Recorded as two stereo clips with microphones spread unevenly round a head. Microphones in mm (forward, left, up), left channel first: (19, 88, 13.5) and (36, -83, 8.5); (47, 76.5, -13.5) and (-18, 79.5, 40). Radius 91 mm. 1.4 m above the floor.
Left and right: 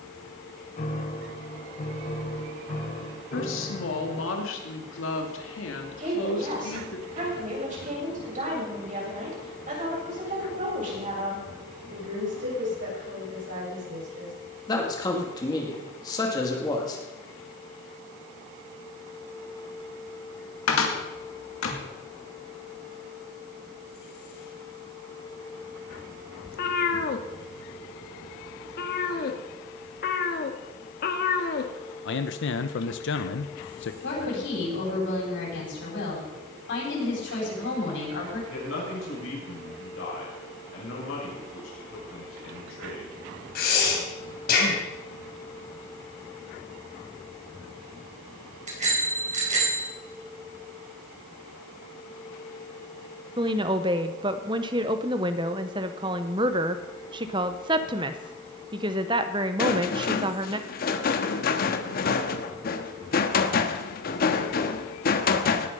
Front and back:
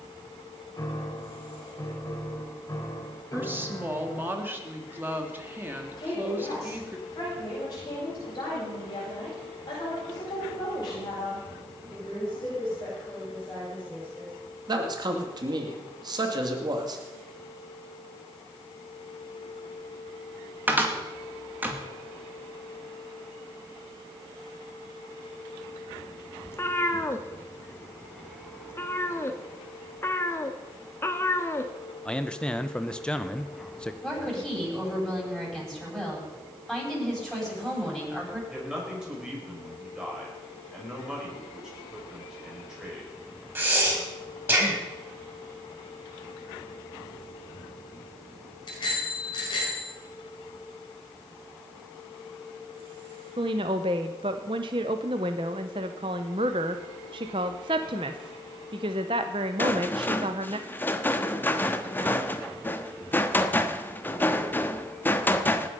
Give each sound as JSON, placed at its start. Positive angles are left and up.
{"t": 0.8, "sound": "a piano", "azimuth_deg": 55, "distance_m": 2.0}
{"t": 3.3, "sound": "a woman speaking", "azimuth_deg": 120, "distance_m": 2.5}
{"t": 6.0, "sound": "a woman speaking", "azimuth_deg": -40, "distance_m": 7.5}
{"t": 11.9, "sound": "a woman speaking", "azimuth_deg": -70, "distance_m": 7.5}
{"t": 14.7, "sound": "a man speaking", "azimuth_deg": 165, "distance_m": 2.5}
{"t": 20.7, "sound": "a cupboard door", "azimuth_deg": 115, "distance_m": 2.5}
{"t": 26.4, "sound": "a cat meowing", "azimuth_deg": 70, "distance_m": 1.4}
{"t": 32.0, "sound": "a man speaking", "azimuth_deg": 85, "distance_m": 0.8}
{"t": 34.0, "sound": "a woman speaking", "azimuth_deg": 85, "distance_m": 10.0}
{"t": 38.5, "sound": "a man speaking", "azimuth_deg": 100, "distance_m": 6.5}
{"t": 43.5, "sound": "breathing", "azimuth_deg": 135, "distance_m": 3.5}
{"t": 48.7, "sound": "a bicycle bell", "azimuth_deg": -35, "distance_m": 5.0}
{"t": 53.4, "sound": "a woman speaking", "azimuth_deg": -150, "distance_m": 0.8}
{"t": 59.6, "sound": "a rattle", "azimuth_deg": 90, "distance_m": 1.1}